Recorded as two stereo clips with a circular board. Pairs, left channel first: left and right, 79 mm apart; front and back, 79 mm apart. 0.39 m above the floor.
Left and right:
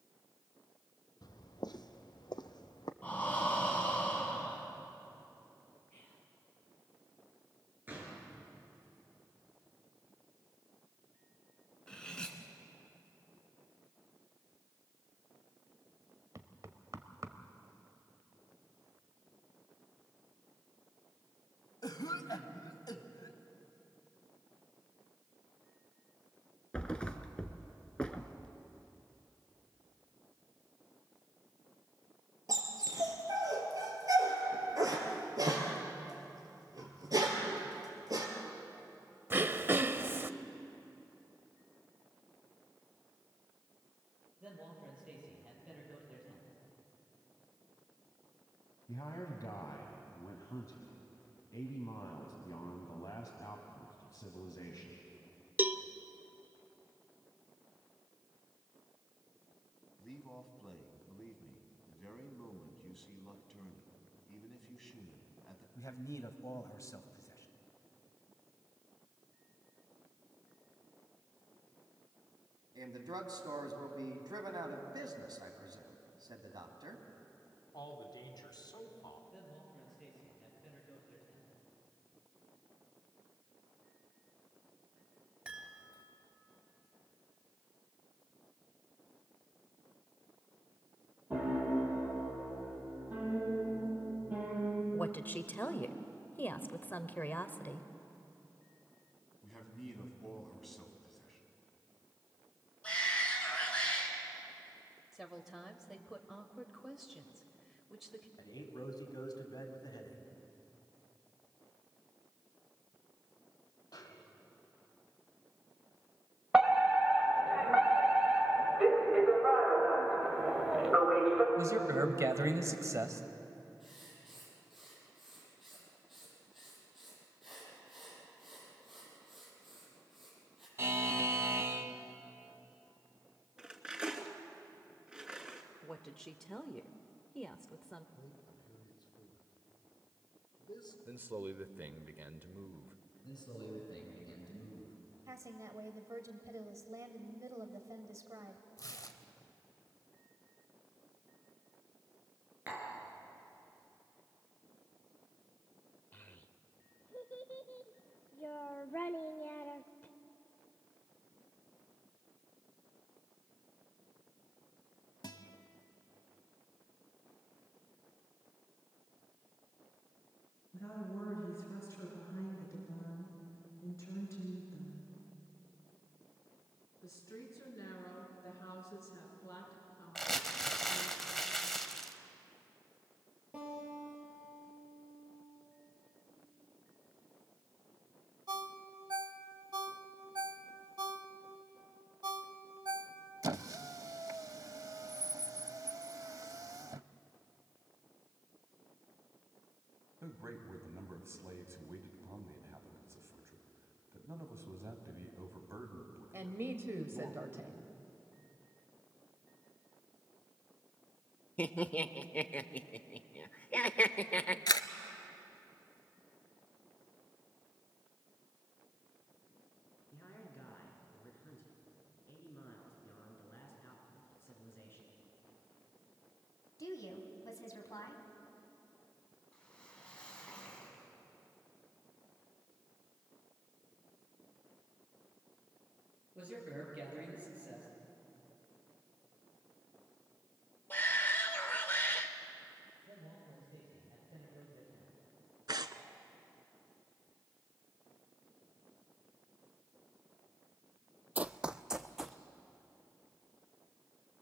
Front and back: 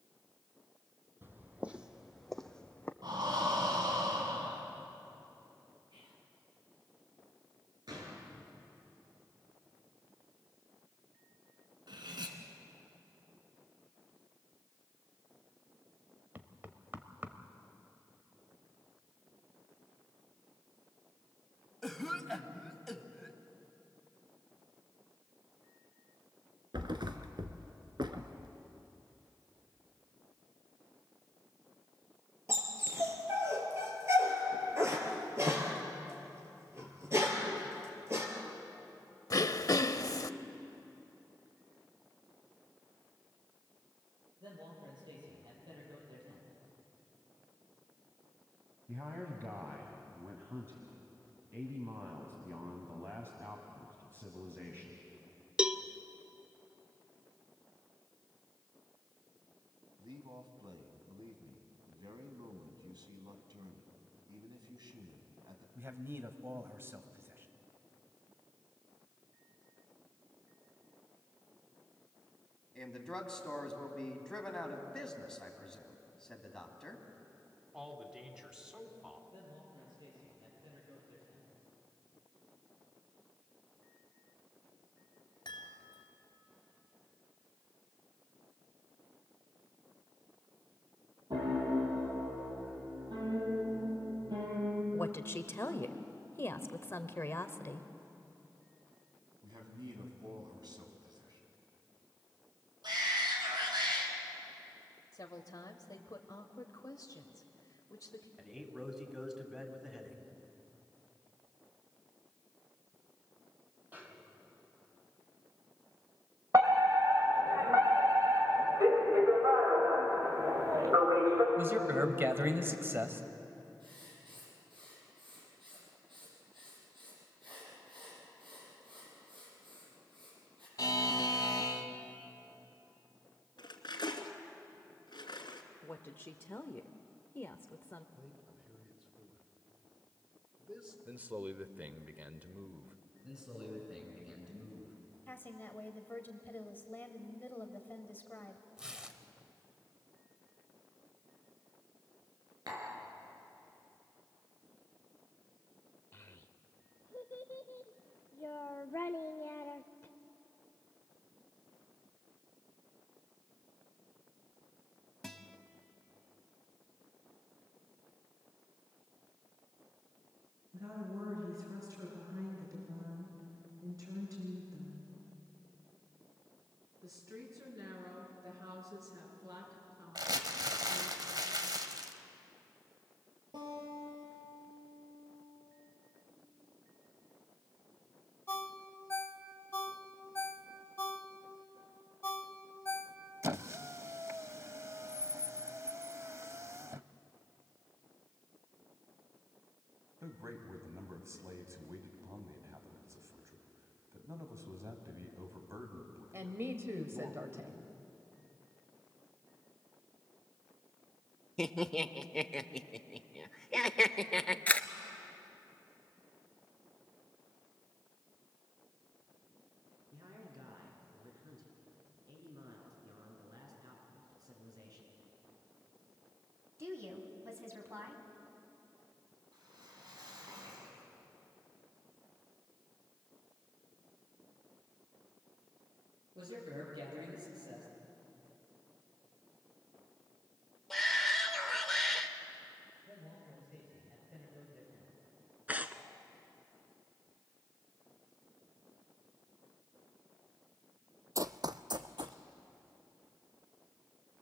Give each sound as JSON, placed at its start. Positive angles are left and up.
{"t": 1.2, "sound": "footsteps", "azimuth_deg": 120, "distance_m": 1.1}
{"t": 3.0, "sound": "breathing", "azimuth_deg": 160, "distance_m": 4.0}
{"t": 5.9, "sound": "whispering", "azimuth_deg": 155, "distance_m": 7.5}
{"t": 7.9, "sound": "a gunshot", "azimuth_deg": -155, "distance_m": 6.0}
{"t": 11.9, "sound": "cutlery clinking", "azimuth_deg": 170, "distance_m": 2.5}
{"t": 16.4, "sound": "knocking", "azimuth_deg": -120, "distance_m": 1.1}
{"t": 21.8, "sound": "a cough", "azimuth_deg": 85, "distance_m": 2.5}
{"t": 26.7, "sound": "a thud", "azimuth_deg": 165, "distance_m": 1.5}
{"t": 32.5, "sound": "a dog barking", "azimuth_deg": -125, "distance_m": 4.0}
{"t": 39.3, "sound": "throat clearing", "azimuth_deg": -35, "distance_m": 0.7}
{"t": 44.4, "sound": "a man speaking", "azimuth_deg": -165, "distance_m": 8.0}
{"t": 48.9, "sound": "a man speaking", "azimuth_deg": 125, "distance_m": 2.0}
{"t": 55.6, "sound": "a cowbell", "azimuth_deg": -120, "distance_m": 0.8}
{"t": 60.0, "sound": "a man speaking", "azimuth_deg": 175, "distance_m": 2.5}
{"t": 65.8, "sound": "a man speaking", "azimuth_deg": 125, "distance_m": 1.7}
{"t": 72.8, "sound": "a man speaking", "azimuth_deg": -80, "distance_m": 3.0}
{"t": 77.7, "sound": "a man speaking", "azimuth_deg": 100, "distance_m": 3.5}
{"t": 79.3, "sound": "a man speaking", "azimuth_deg": 180, "distance_m": 10.0}
{"t": 85.5, "sound": "a chime", "azimuth_deg": -15, "distance_m": 3.0}
{"t": 91.3, "sound": "a piano", "azimuth_deg": -160, "distance_m": 5.0}
{"t": 94.9, "sound": "a woman speaking", "azimuth_deg": 40, "distance_m": 1.3}
{"t": 99.4, "sound": "a man speaking", "azimuth_deg": 175, "distance_m": 3.5}
{"t": 102.8, "sound": "a shout", "azimuth_deg": 160, "distance_m": 5.5}
{"t": 105.1, "sound": "a woman speaking", "azimuth_deg": -5, "distance_m": 1.4}
{"t": 108.4, "sound": "a man speaking", "azimuth_deg": 95, "distance_m": 3.0}
{"t": 113.9, "sound": "a snare drum", "azimuth_deg": 115, "distance_m": 2.5}
{"t": 116.5, "sound": "a fire alarm", "azimuth_deg": -165, "distance_m": 3.5}
{"t": 121.6, "sound": "a man speaking", "azimuth_deg": -125, "distance_m": 1.6}
{"t": 123.8, "sound": "writing", "azimuth_deg": -175, "distance_m": 8.5}
{"t": 130.8, "sound": "a buzzer", "azimuth_deg": -35, "distance_m": 2.0}
{"t": 133.6, "sound": "cutlery clinking", "azimuth_deg": -15, "distance_m": 2.5}
{"t": 135.8, "sound": "a woman speaking", "azimuth_deg": 15, "distance_m": 0.9}
{"t": 138.2, "sound": "a man speaking", "azimuth_deg": 105, "distance_m": 3.5}
{"t": 141.1, "sound": "a man speaking", "azimuth_deg": -130, "distance_m": 0.9}
{"t": 143.2, "sound": "a man speaking", "azimuth_deg": 110, "distance_m": 4.5}
{"t": 145.3, "sound": "a woman speaking", "azimuth_deg": -60, "distance_m": 1.6}
{"t": 148.8, "sound": "tearing paper", "azimuth_deg": 100, "distance_m": 1.5}
{"t": 152.7, "sound": "tapping", "azimuth_deg": -155, "distance_m": 6.0}
{"t": 156.1, "sound": "a child speaking", "azimuth_deg": 40, "distance_m": 0.5}
{"t": 165.2, "sound": "a guitar", "azimuth_deg": 85, "distance_m": 1.2}
{"t": 170.7, "sound": "a woman speaking", "azimuth_deg": 140, "distance_m": 6.5}
{"t": 177.0, "sound": "a woman speaking", "azimuth_deg": 135, "distance_m": 6.0}
{"t": 180.2, "sound": "crumpling", "azimuth_deg": 175, "distance_m": 1.7}
{"t": 183.5, "sound": "a guitar", "azimuth_deg": -165, "distance_m": 7.5}
{"t": 188.5, "sound": "a ringtone", "azimuth_deg": -65, "distance_m": 1.1}
{"t": 193.4, "sound": "a squeak", "azimuth_deg": -130, "distance_m": 0.5}
{"t": 200.2, "sound": "a man speaking", "azimuth_deg": -135, "distance_m": 2.5}
{"t": 206.3, "sound": "a woman speaking", "azimuth_deg": -135, "distance_m": 2.0}
{"t": 211.6, "sound": "laughter", "azimuth_deg": 70, "distance_m": 0.8}
{"t": 214.7, "sound": "a camera shutter", "azimuth_deg": 70, "distance_m": 0.9}
{"t": 220.1, "sound": "a man speaking", "azimuth_deg": 150, "distance_m": 5.0}
{"t": 226.8, "sound": "a woman speaking", "azimuth_deg": 130, "distance_m": 3.5}
{"t": 229.5, "sound": "a whoosh", "azimuth_deg": 165, "distance_m": 4.0}
{"t": 236.3, "sound": "a man speaking", "azimuth_deg": -160, "distance_m": 8.0}
{"t": 240.9, "sound": "a shout", "azimuth_deg": 80, "distance_m": 0.9}
{"t": 243.1, "sound": "a man speaking", "azimuth_deg": -110, "distance_m": 5.5}
{"t": 245.7, "sound": "tearing paper", "azimuth_deg": -110, "distance_m": 0.9}
{"t": 251.3, "sound": "running footsteps", "azimuth_deg": -150, "distance_m": 0.5}